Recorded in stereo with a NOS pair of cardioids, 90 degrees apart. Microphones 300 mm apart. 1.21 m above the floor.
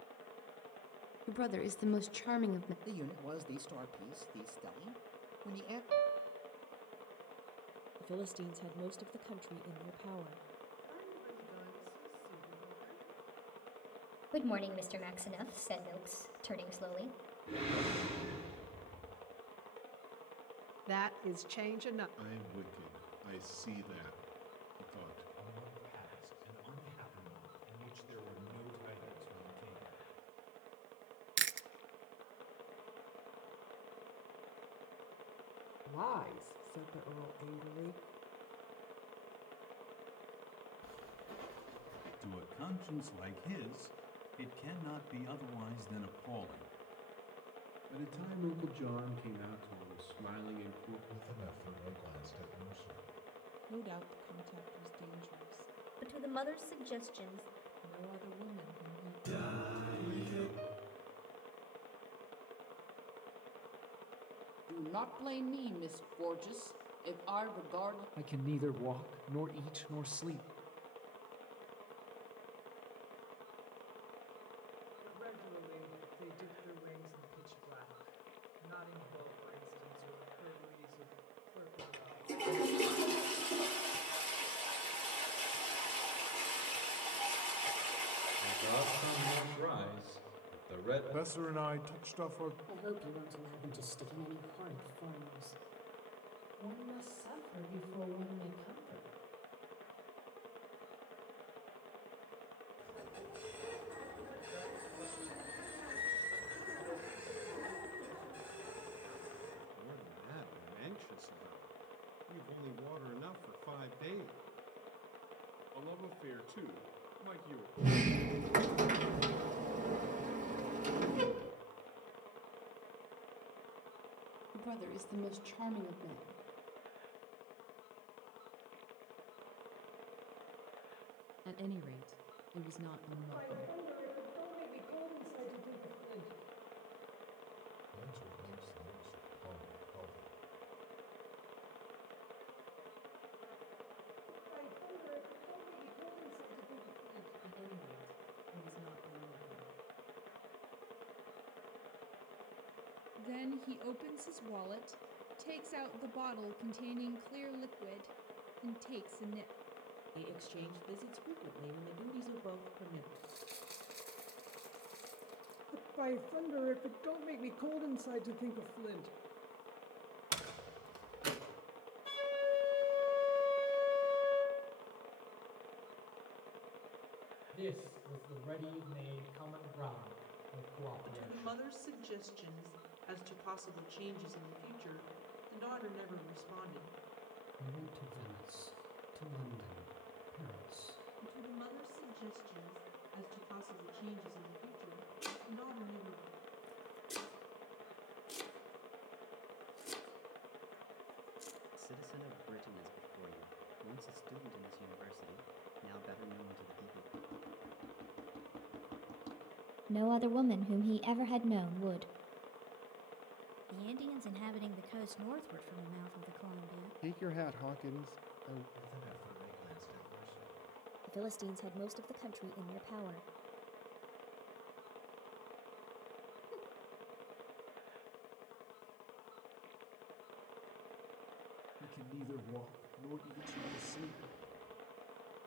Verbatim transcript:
Your brother is the most charming of men. The unit was the star piece, the stellium. When the ant... The Philistines had most of the country in their power. Good morning, Mister Maxineff, said Noakes, turning slowly. That is change enough. I am wicked. I see that, he thought. A month passed, an unhappy month, in which there were no tidings from the king. Lies, said the Earl angrily. To a conscience like his, it cannot be otherwise than appalling. By the time Uncle John came out to him, smiling and cool, with an effort, I glanced at Mercer. No doubt the contact was dangerous. But to the mother's suggestions, no other woman whom he died. Do not blame me, Miss Gorgeous, if I regard... I can neither walk, nor eat, nor sleep. Regularly, they dip their wings in pitch black, not in bow, for instance, or the curlews of purple. I saw some rise, but the red... Besser and I touched off our... I hope you won't allow them to stick in any horrid forms. One must suffer before one may comfort. More than that, I'm anxious about it. We've only water enough for five days. A love affair, too, like you. Your brother is the most charming of men. At any rate, it was not unwelcome. Don't make me go inside to dig the flint. Then he opens his wallet, takes out the bottle containing clear liquid, and takes a nip. They exchange visits frequently when the duties of both permit. By thunder, if it don't make me cold inside to think of Flint. This was the ready-made common ground of cooperation. To the mother's suggestions as to possible changes in the future, the daughter never responded. I went to Venice, to London, Paris. And to the mother's suggestions as to possible changes in the future, the daughter never. A citizen of Britain is before you, once a student in this university, now better known to the people. No other woman whom he ever had known would. The Indians inhabiting the coast northward from the mouth of the Columbia. Take your hat, Hawkins. Oh. The Philistines had most of the country in their power. We can neither walk nor eat nor sleep.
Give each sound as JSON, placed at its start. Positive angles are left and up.
{"t": 1.3, "sound": "a woman speaking", "azimuth_deg": 35, "distance_m": 0.8}
{"t": 2.9, "sound": "a man speaking", "azimuth_deg": -15, "distance_m": 1.2}
{"t": 5.9, "sound": "a piano", "azimuth_deg": -60, "distance_m": 0.9}
{"t": 8.0, "sound": "a woman speaking", "azimuth_deg": -15, "distance_m": 0.8}
{"t": 10.8, "sound": "a woman speaking", "azimuth_deg": -55, "distance_m": 5.0}
{"t": 14.3, "sound": "a woman speaking", "azimuth_deg": 5, "distance_m": 2.0}
{"t": 17.5, "sound": "a whoosh", "azimuth_deg": -20, "distance_m": 5.0}
{"t": 20.9, "sound": "a woman speaking", "azimuth_deg": -65, "distance_m": 0.9}
{"t": 22.2, "sound": "a man speaking", "azimuth_deg": -50, "distance_m": 2.5}
{"t": 25.4, "sound": "a man speaking", "azimuth_deg": -30, "distance_m": 8.5}
{"t": 31.4, "sound": "chewing", "azimuth_deg": -40, "distance_m": 0.5}
{"t": 35.9, "sound": "a woman speaking", "azimuth_deg": 65, "distance_m": 0.8}
{"t": 40.8, "sound": "footsteps", "azimuth_deg": -45, "distance_m": 6.5}
{"t": 42.2, "sound": "a man speaking", "azimuth_deg": 10, "distance_m": 2.0}
{"t": 47.9, "sound": "a man speaking", "azimuth_deg": -35, "distance_m": 3.0}
{"t": 51.1, "sound": "a man speaking", "azimuth_deg": -20, "distance_m": 6.5}
{"t": 53.7, "sound": "a woman speaking", "azimuth_deg": -20, "distance_m": 1.3}
{"t": 56.0, "sound": "a woman speaking", "azimuth_deg": 5, "distance_m": 1.8}
{"t": 57.8, "sound": "a woman speaking", "azimuth_deg": -50, "distance_m": 2.0}
{"t": 59.2, "sound": "singing", "azimuth_deg": -55, "distance_m": 6.0}
{"t": 60.6, "sound": "a piano", "azimuth_deg": -25, "distance_m": 0.8}
{"t": 64.7, "sound": "a woman speaking", "azimuth_deg": -15, "distance_m": 1.7}
{"t": 68.2, "sound": "a man speaking", "azimuth_deg": -5, "distance_m": 1.2}
{"t": 75.0, "sound": "a woman speaking", "azimuth_deg": -50, "distance_m": 5.0}
{"t": 81.8, "sound": "a toilet flushing", "azimuth_deg": -25, "distance_m": 8.0}
{"t": 88.4, "sound": "a man speaking", "azimuth_deg": -40, "distance_m": 5.0}
{"t": 91.1, "sound": "a man speaking", "azimuth_deg": -5, "distance_m": 1.2}
{"t": 92.7, "sound": "a woman speaking", "azimuth_deg": -20, "distance_m": 3.0}
{"t": 96.6, "sound": "a woman speaking", "azimuth_deg": -15, "distance_m": 5.5}
{"t": 102.8, "sound": "a squeak", "azimuth_deg": -5, "distance_m": 4.0}
{"t": 109.8, "sound": "a man speaking", "azimuth_deg": -55, "distance_m": 1.7}
{"t": 115.7, "sound": "a man speaking", "azimuth_deg": -40, "distance_m": 2.5}
{"t": 117.8, "sound": "a sliding door", "azimuth_deg": -25, "distance_m": 1.3}
{"t": 124.5, "sound": "a woman speaking", "azimuth_deg": -20, "distance_m": 2.5}
{"t": 131.4, "sound": "a woman speaking", "azimuth_deg": -45, "distance_m": 1.1}
{"t": 133.1, "sound": "a woman speaking", "azimuth_deg": -70, "distance_m": 5.5}
{"t": 137.9, "sound": "a man speaking", "azimuth_deg": -15, "distance_m": 5.0}
{"t": 144.3, "sound": "a woman speaking", "azimuth_deg": -50, "distance_m": 6.5}
{"t": 147.4, "sound": "a woman speaking", "azimuth_deg": -5, "distance_m": 7.5}
{"t": 153.2, "sound": "a woman speaking", "azimuth_deg": -30, "distance_m": 0.8}
{"t": 160.2, "sound": "a woman speaking", "azimuth_deg": -50, "distance_m": 2.0}
{"t": 163.2, "sound": "crumpling", "azimuth_deg": -35, "distance_m": 5.0}
{"t": 165.7, "sound": "a woman speaking", "azimuth_deg": -30, "distance_m": 2.0}
{"t": 170.3, "sound": "a door slam", "azimuth_deg": -50, "distance_m": 2.0}
{"t": 172.1, "sound": "a flute", "azimuth_deg": -20, "distance_m": 6.5}
{"t": 177.5, "sound": "a man speaking", "azimuth_deg": -5, "distance_m": 3.5}
{"t": 181.1, "sound": "a woman speaking", "azimuth_deg": -55, "distance_m": 3.5}
{"t": 187.6, "sound": "a man speaking", "azimuth_deg": -5, "distance_m": 5.0}
{"t": 191.2, "sound": "a woman speaking", "azimuth_deg": -70, "distance_m": 8.5}
{"t": 195.2, "sound": "chopping", "azimuth_deg": 0, "distance_m": 1.8}
{"t": 201.8, "sound": "a man speaking", "azimuth_deg": -55, "distance_m": 1.6}
{"t": 207.1, "sound": "tapping", "azimuth_deg": -25, "distance_m": 4.0}
{"t": 209.9, "sound": "a woman speaking", "azimuth_deg": -20, "distance_m": 0.9}
{"t": 213.7, "sound": "a woman speaking", "azimuth_deg": -70, "distance_m": 1.0}
{"t": 217.0, "sound": "a man speaking", "azimuth_deg": 30, "distance_m": 0.6}
{"t": 218.7, "sound": "a man speaking", "azimuth_deg": -60, "distance_m": 5.0}
{"t": 221.1, "sound": "a woman speaking", "azimuth_deg": -10, "distance_m": 0.6}
{"t": 226.5, "sound": "a giggle", "azimuth_deg": 5, "distance_m": 1.5}
{"t": 231.8, "sound": "a man speaking", "azimuth_deg": 10, "distance_m": 2.5}
{"t": 233.3, "sound": "a whoosh", "azimuth_deg": -25, "distance_m": 2.0}